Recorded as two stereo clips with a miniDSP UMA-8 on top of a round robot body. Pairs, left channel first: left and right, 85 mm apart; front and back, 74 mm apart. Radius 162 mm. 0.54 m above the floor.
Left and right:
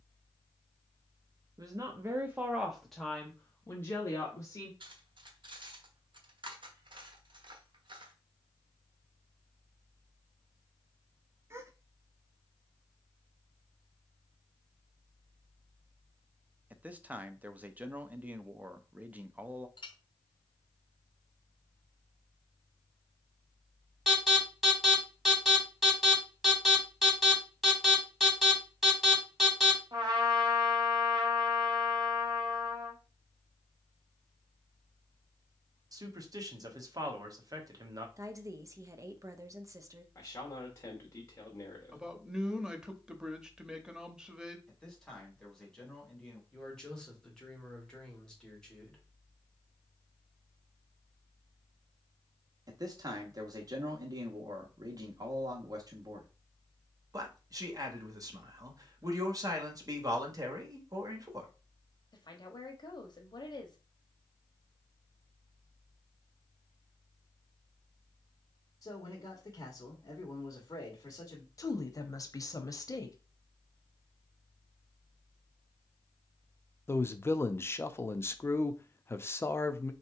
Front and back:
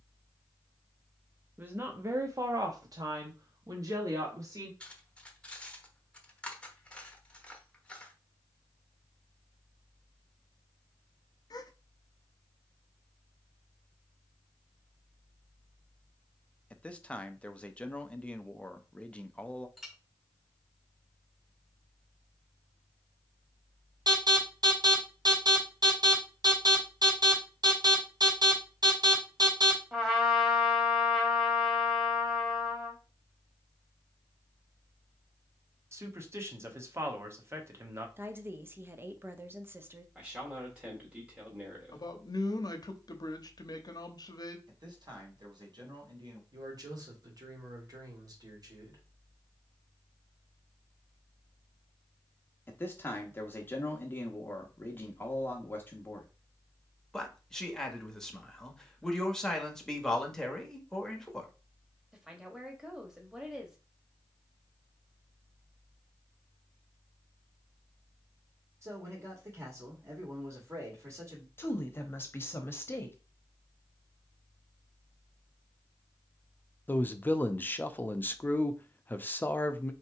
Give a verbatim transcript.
It was not very far off the time when Jelliot was seen At this time, there was a general Indian war raging all along. Superstitions of his followers affected him not. Besides these, he had eight brothers and sisters. I shall not attempt a detailed narrative. About noon, I took the bridge to make an observation. At this time, there was a general Indian. You are Joseph, the dreamer of dreams, dear Jude. At this time, there was a general Indian war raging all along the western border. But, she added with a smile, would your silence be voluntary or enforced? To find out where it goes and what it is. So when it got to the castle, everyone was afraid for such a... Truly, there must be some mistake. Those villains Shuffle and Screw have starved me.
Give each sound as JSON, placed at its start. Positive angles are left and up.
{"t": 1.6, "sound": "a woman speaking", "azimuth_deg": -120, "distance_m": 0.9}
{"t": 4.8, "sound": "cutlery clinking", "azimuth_deg": -75, "distance_m": 1.0}
{"t": 11.5, "sound": "a gasp", "azimuth_deg": -30, "distance_m": 0.7}
{"t": 16.7, "sound": "a man speaking", "azimuth_deg": -50, "distance_m": 0.7}
{"t": 19.8, "sound": "a clink", "azimuth_deg": 95, "distance_m": 0.9}
{"t": 24.1, "sound": "an alarm", "azimuth_deg": -175, "distance_m": 2.5}
{"t": 29.9, "sound": "a trumpet", "azimuth_deg": -100, "distance_m": 1.8}
{"t": 35.9, "sound": "a man speaking", "azimuth_deg": -125, "distance_m": 1.2}
{"t": 38.2, "sound": "a woman speaking", "azimuth_deg": -125, "distance_m": 0.9}
{"t": 40.1, "sound": "a man speaking", "azimuth_deg": 120, "distance_m": 1.5}
{"t": 41.9, "sound": "a man speaking", "azimuth_deg": -10, "distance_m": 1.0}
{"t": 44.7, "sound": "a man speaking", "azimuth_deg": 175, "distance_m": 2.0}
{"t": 46.5, "sound": "a man speaking", "azimuth_deg": 170, "distance_m": 1.8}
{"t": 52.7, "sound": "a man speaking", "azimuth_deg": -55, "distance_m": 0.9}
{"t": 57.1, "sound": "a man speaking", "azimuth_deg": -80, "distance_m": 1.4}
{"t": 62.1, "sound": "a woman speaking", "azimuth_deg": 100, "distance_m": 1.3}
{"t": 68.8, "sound": "a man speaking", "azimuth_deg": 135, "distance_m": 1.4}
{"t": 71.6, "sound": "a woman speaking", "azimuth_deg": 55, "distance_m": 0.9}
{"t": 76.9, "sound": "a man speaking", "azimuth_deg": 50, "distance_m": 0.7}